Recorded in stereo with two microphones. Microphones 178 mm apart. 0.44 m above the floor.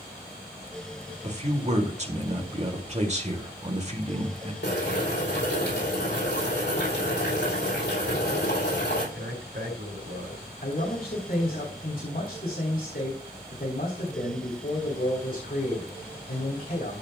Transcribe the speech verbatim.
A few words may not be out of place here on the feeding. I rummaged the things up into much the same state that they must have been before the world was created, and in chaos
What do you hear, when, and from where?
1.2 s a man speaking: 40° right (ahead or behind), 1.8 m
4.6 s boiling: 75° left (ahead or behind), 6 m
9.1 s a man speaking: 70° right (ahead or behind), 5.5 m
10.6 s a man speaking: 55° left (ahead or behind), 3 m